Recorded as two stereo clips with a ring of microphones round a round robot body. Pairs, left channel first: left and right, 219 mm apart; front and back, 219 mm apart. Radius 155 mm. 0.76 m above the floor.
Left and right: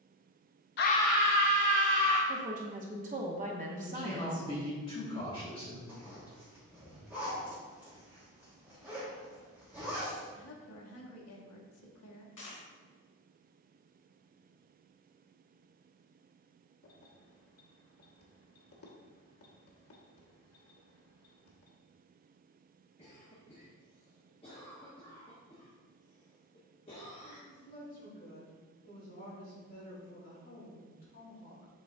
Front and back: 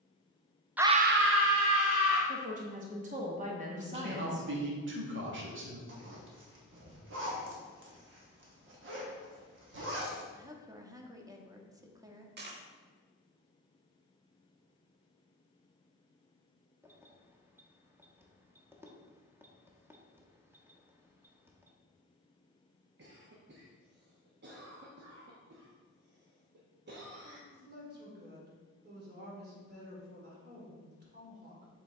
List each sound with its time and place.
0.8 s a scream: 100° left, 0.5 m; by 2.2 s 135° right, 1.9 m
2.3 s a woman speaking: 135° right, 0.7 m
3.8 s a man speaking: 165° left, 1.4 m
5.9 s a zipper: 170° right, 1.2 m
10.3 s a woman speaking: 105° left, 1.1 m
12.4 s a dropped coin: 140° left, 1.0 m
16.8 s keys jangling: 100° left, 1.1 m
23.0 s a cough: 155° left, 0.9 m
27.5 s a woman speaking: 140° left, 2.5 m